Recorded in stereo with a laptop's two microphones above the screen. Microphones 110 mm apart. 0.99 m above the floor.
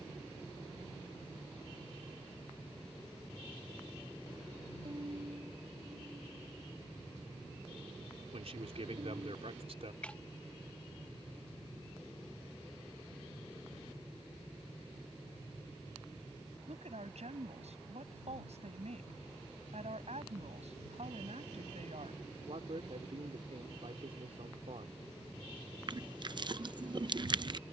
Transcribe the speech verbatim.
When she was giving them their breakfast up. Look at our generals, what faults they make. At our admirals, how inactive they are. Blackbird has been the same five business months far.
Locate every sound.
4.8 s a violin: 45° right (ahead or behind)
8.3 s a man speaking: 65° right (ahead or behind)
10.0 s breaking glass: 10° left (ahead or behind)
16.7 s a woman speaking: 75° right (ahead or behind)
22.5 s a man speaking: 65° right (ahead or behind)
25.9 s crushing: 45° right (ahead or behind)